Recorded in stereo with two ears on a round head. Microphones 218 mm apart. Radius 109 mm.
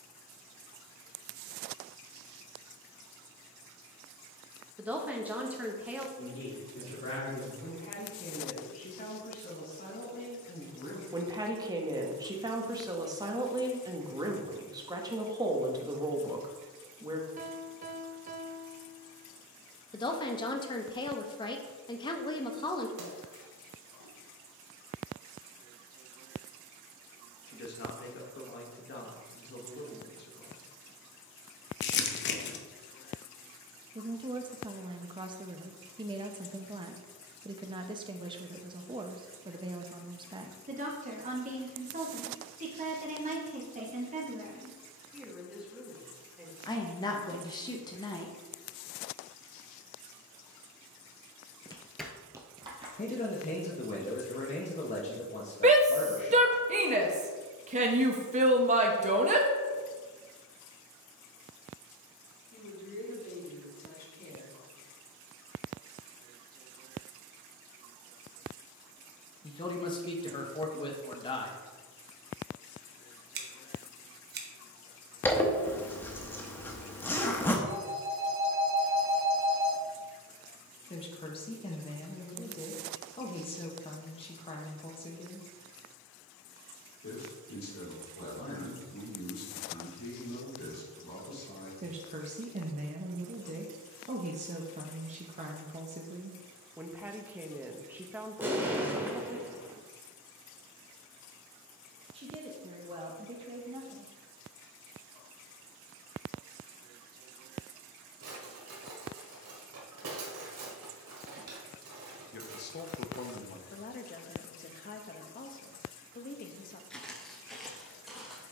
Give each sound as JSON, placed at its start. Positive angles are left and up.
{"t": 4.8, "sound": "a woman speaking", "side_deg": -5, "distance_m": 0.8}
{"t": 6.2, "sound": "a man speaking", "side_deg": 45, "distance_m": 2.5}
{"t": 7.6, "sound": "a woman speaking", "side_deg": 40, "distance_m": 3.0}
{"t": 11.1, "sound": "a woman speaking", "side_deg": -15, "distance_m": 0.8}
{"t": 17.4, "sound": "a piano", "side_deg": -30, "distance_m": 0.5}
{"t": 19.9, "sound": "a woman speaking", "side_deg": 20, "distance_m": 0.7}
{"t": 23.0, "sound": "a splash", "side_deg": -85, "distance_m": 2.0}
{"t": 27.5, "sound": "a man speaking", "side_deg": 45, "distance_m": 1.2}
{"t": 31.8, "sound": "crumpling", "side_deg": 45, "distance_m": 0.7}
{"t": 34.0, "sound": "a woman speaking", "side_deg": -20, "distance_m": 0.5}
{"t": 40.7, "sound": "a woman speaking", "side_deg": -30, "distance_m": 1.2}
{"t": 45.1, "sound": "a woman speaking", "side_deg": -5, "distance_m": 1.5}
{"t": 46.6, "sound": "a woman speaking", "side_deg": 15, "distance_m": 0.8}
{"t": 51.6, "sound": "footsteps", "side_deg": 20, "distance_m": 0.8}
{"t": 53.0, "sound": "a man speaking", "side_deg": 30, "distance_m": 0.9}
{"t": 55.6, "sound": "a shout", "side_deg": -30, "distance_m": 0.7}
{"t": 62.5, "sound": "a woman speaking", "side_deg": 35, "distance_m": 2.0}
{"t": 69.4, "sound": "a man speaking", "side_deg": 20, "distance_m": 0.7}
{"t": 73.3, "sound": "scissors", "side_deg": -40, "distance_m": 0.9}
{"t": 75.2, "sound": "a zipper", "side_deg": 10, "distance_m": 0.7}
{"t": 77.7, "sound": "a phone ringing", "side_deg": -60, "distance_m": 2.5}
{"t": 80.9, "sound": "a woman speaking", "side_deg": 25, "distance_m": 1.0}
{"t": 87.0, "sound": "a man speaking", "side_deg": 60, "distance_m": 3.0}
{"t": 91.8, "sound": "a woman speaking", "side_deg": -30, "distance_m": 0.6}
{"t": 96.8, "sound": "a woman speaking", "side_deg": -5, "distance_m": 0.5}
{"t": 98.4, "sound": "an explosion", "side_deg": -10, "distance_m": 0.9}
{"t": 102.1, "sound": "a woman speaking", "side_deg": -25, "distance_m": 0.8}
{"t": 108.2, "sound": "a drawer", "side_deg": -65, "distance_m": 1.6}
{"t": 112.3, "sound": "a man speaking", "side_deg": 45, "distance_m": 0.7}
{"t": 113.7, "sound": "a woman speaking", "side_deg": 35, "distance_m": 0.7}
{"t": 116.9, "sound": "footsteps", "side_deg": 5, "distance_m": 0.8}